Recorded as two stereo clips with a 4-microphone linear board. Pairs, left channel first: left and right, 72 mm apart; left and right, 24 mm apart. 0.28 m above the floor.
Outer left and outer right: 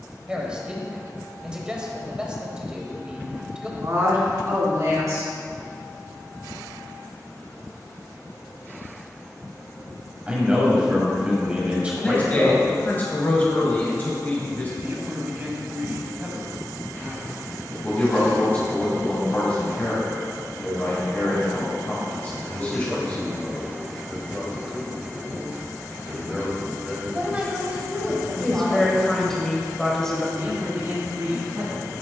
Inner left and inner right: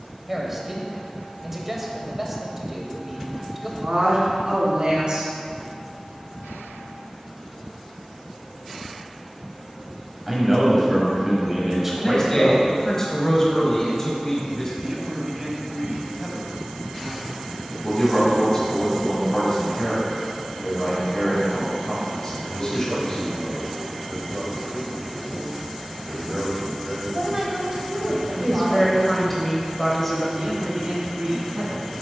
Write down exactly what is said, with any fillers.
Harris didn't quit and suggested the best thing to do would be to go. Ah, uh, oh, Lance. I know the firm of Finley and it's quite Next day, the principal rose early and took leave of his people. We'll give our folks a political and partisan character. They're right here in our comments. This is what you see. What am I going to do? It's very kind to me, but as a looking for the increase.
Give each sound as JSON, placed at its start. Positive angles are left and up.
{"t": 0.3, "sound": "a man speaking", "side_deg": -15, "distance_m": 0.9}
{"t": 3.8, "sound": "a woman speaking", "side_deg": -50, "distance_m": 2.5}
{"t": 10.3, "sound": "a man speaking", "side_deg": -20, "distance_m": 1.7}
{"t": 12.0, "sound": "a man speaking", "side_deg": 25, "distance_m": 1.8}
{"t": 14.8, "sound": "a man speaking", "side_deg": -30, "distance_m": 1.4}
{"t": 17.7, "sound": "a man speaking", "side_deg": 35, "distance_m": 1.8}
{"t": 22.5, "sound": "a man speaking", "side_deg": -5, "distance_m": 1.5}
{"t": 27.1, "sound": "a woman speaking", "side_deg": -20, "distance_m": 1.4}
{"t": 28.4, "sound": "a woman speaking", "side_deg": 10, "distance_m": 1.0}
{"t": 30.4, "sound": "a man speaking", "side_deg": -60, "distance_m": 2.5}